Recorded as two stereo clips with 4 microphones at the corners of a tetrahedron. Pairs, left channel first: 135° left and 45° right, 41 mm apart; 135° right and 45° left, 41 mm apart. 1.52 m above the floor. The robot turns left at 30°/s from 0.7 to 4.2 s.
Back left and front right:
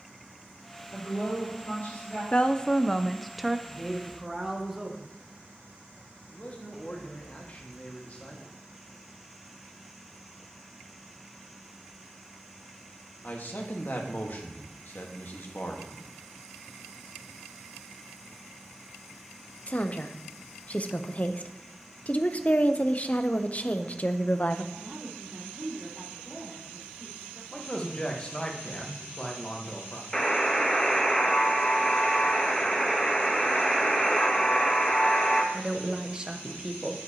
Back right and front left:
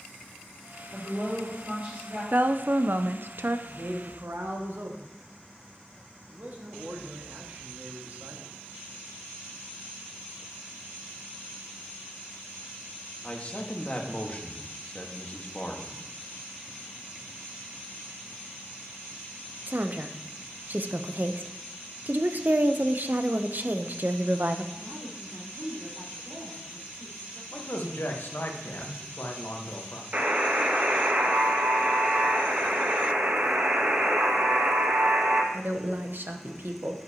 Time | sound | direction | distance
0.9 | a woman speaking | 125° left | 5 m
2.3 | a woman speaking | 80° left | 0.6 m
3.7 | a man speaking | 55° left | 1.3 m
6.3 | a man speaking | 85° left | 1.7 m
13.2 | a man speaking | 170° left | 1.4 m
19.7 | a woman speaking | 85° left | 0.6 m
24.8 | a woman speaking | 40° left | 4 m
27.5 | a man speaking | 160° right | 1.2 m
30.1 | a buzzer | 65° left | 0.9 m
35.5 | a woman speaking | 25° left | 1.0 m